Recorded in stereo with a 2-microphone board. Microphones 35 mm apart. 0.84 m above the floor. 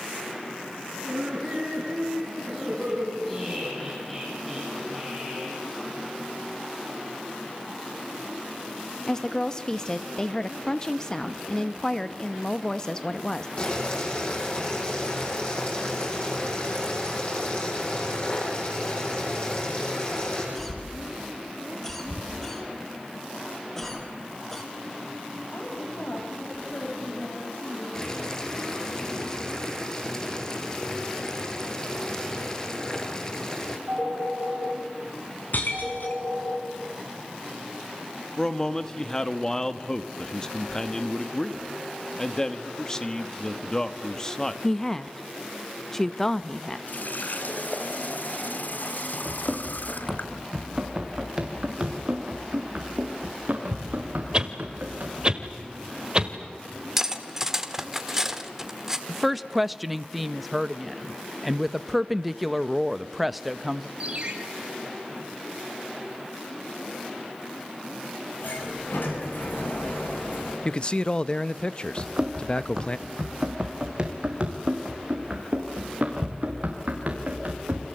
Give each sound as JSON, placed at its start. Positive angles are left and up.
{"t": 1.0, "sound": "laughter", "side_deg": -40, "distance_m": 9.5}
{"t": 3.2, "sound": "laughter", "side_deg": 5, "distance_m": 6.5}
{"t": 9.1, "sound": "a woman speaking", "side_deg": 20, "distance_m": 0.9}
{"t": 13.6, "sound": "boiling", "side_deg": 35, "distance_m": 9.5}
{"t": 20.6, "sound": "a cough", "side_deg": 15, "distance_m": 5.5}
{"t": 25.5, "sound": "a woman speaking", "side_deg": 80, "distance_m": 5.5}
{"t": 27.9, "sound": "boiling", "side_deg": 20, "distance_m": 2.5}
{"t": 33.9, "sound": "a phone ringing", "side_deg": -55, "distance_m": 8.0}
{"t": 35.5, "sound": "breaking glass", "side_deg": 65, "distance_m": 4.5}
{"t": 38.4, "sound": "a man speaking", "side_deg": 20, "distance_m": 1.5}
{"t": 44.6, "sound": "a woman speaking", "side_deg": 15, "distance_m": 0.9}
{"t": 46.9, "sound": "a running tap", "side_deg": 60, "distance_m": 1.5}
{"t": 49.2, "sound": "running footsteps", "side_deg": 15, "distance_m": 5.0}
{"t": 54.3, "sound": "a whoosh", "side_deg": -30, "distance_m": 1.7}
{"t": 57.0, "sound": "cutlery clinking", "side_deg": -10, "distance_m": 1.6}
{"t": 59.1, "sound": "a woman speaking", "side_deg": 0, "distance_m": 0.7}
{"t": 64.0, "sound": "a ringtone", "side_deg": -40, "distance_m": 5.0}
{"t": 68.4, "sound": "a sliding door", "side_deg": 85, "distance_m": 7.5}
{"t": 70.7, "sound": "a man speaking", "side_deg": 30, "distance_m": 0.6}
{"t": 72.0, "sound": "running footsteps", "side_deg": -20, "distance_m": 3.0}